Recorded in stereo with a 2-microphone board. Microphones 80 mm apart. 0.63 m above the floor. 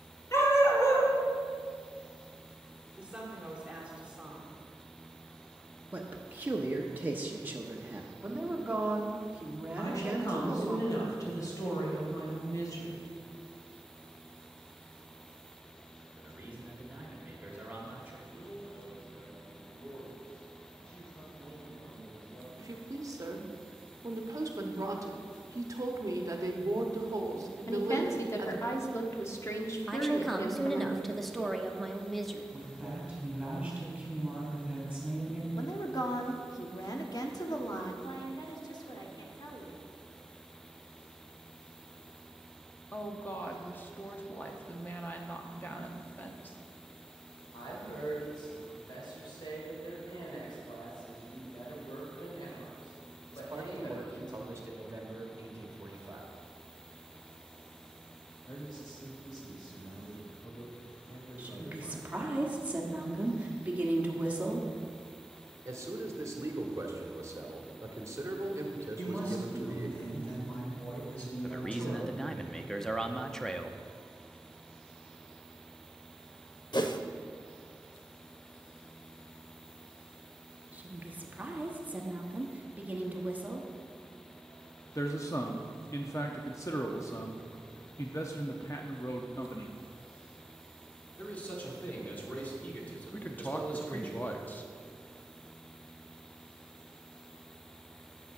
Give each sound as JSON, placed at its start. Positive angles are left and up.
{"t": 0.3, "sound": "a dog barking", "side_deg": 40, "distance_m": 2.0}
{"t": 3.0, "sound": "a woman speaking", "side_deg": -15, "distance_m": 1.8}
{"t": 5.9, "sound": "a man speaking", "side_deg": -25, "distance_m": 0.7}
{"t": 8.2, "sound": "a woman speaking", "side_deg": -15, "distance_m": 1.4}
{"t": 9.8, "sound": "a woman speaking", "side_deg": 45, "distance_m": 2.5}
{"t": 16.2, "sound": "a man speaking", "side_deg": -20, "distance_m": 1.7}
{"t": 18.3, "sound": "a man speaking", "side_deg": 50, "distance_m": 3.5}
{"t": 22.6, "sound": "a woman speaking", "side_deg": -45, "distance_m": 1.0}
{"t": 27.7, "sound": "a woman speaking", "side_deg": 35, "distance_m": 1.1}
{"t": 29.9, "sound": "a woman speaking", "side_deg": 0, "distance_m": 0.8}
{"t": 32.5, "sound": "a woman speaking", "side_deg": -10, "distance_m": 4.0}
{"t": 35.6, "sound": "a woman speaking", "side_deg": 50, "distance_m": 1.0}
{"t": 38.0, "sound": "a woman speaking", "side_deg": 60, "distance_m": 1.5}
{"t": 42.9, "sound": "a woman speaking", "side_deg": 25, "distance_m": 0.9}
{"t": 47.5, "sound": "a woman speaking", "side_deg": 65, "distance_m": 3.0}
{"t": 53.3, "sound": "a man speaking", "side_deg": -35, "distance_m": 1.3}
{"t": 58.5, "sound": "a man speaking", "side_deg": 60, "distance_m": 2.0}
{"t": 61.4, "sound": "a woman speaking", "side_deg": -20, "distance_m": 1.3}
{"t": 65.7, "sound": "a man speaking", "side_deg": -40, "distance_m": 1.2}
{"t": 69.0, "sound": "a man speaking", "side_deg": 25, "distance_m": 2.0}
{"t": 71.4, "sound": "a man speaking", "side_deg": 5, "distance_m": 0.5}
{"t": 76.7, "sound": "a whoosh", "side_deg": 65, "distance_m": 0.5}
{"t": 80.7, "sound": "a woman speaking", "side_deg": -20, "distance_m": 0.9}
{"t": 85.0, "sound": "a man speaking", "side_deg": 40, "distance_m": 0.6}
{"t": 91.2, "sound": "a man speaking", "side_deg": 20, "distance_m": 1.7}
{"t": 93.1, "sound": "a man speaking", "side_deg": 20, "distance_m": 0.6}